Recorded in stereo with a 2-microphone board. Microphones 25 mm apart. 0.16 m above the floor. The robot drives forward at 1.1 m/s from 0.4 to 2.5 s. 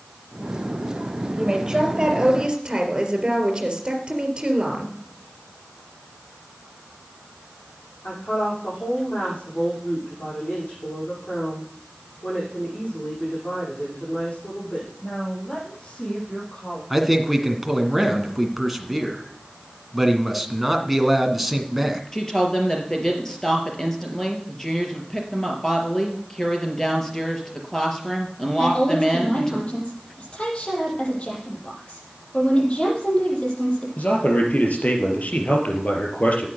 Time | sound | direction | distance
1.4 | a woman speaking | 25° right (ahead or behind) | 5 m
8.0 | a woman speaking | 55° left (ahead or behind) | 7.5 m
15.0 | a woman speaking | 40° left (ahead or behind) | 6 m
16.9 | a man speaking | 5° right (ahead or behind) | 1.7 m
22.1 | a woman speaking | 20° left (ahead or behind) | 3.5 m
28.6 | a woman speaking | 45° left (ahead or behind) | 6 m
34.0 | a man speaking | 70° left (ahead or behind) | 4 m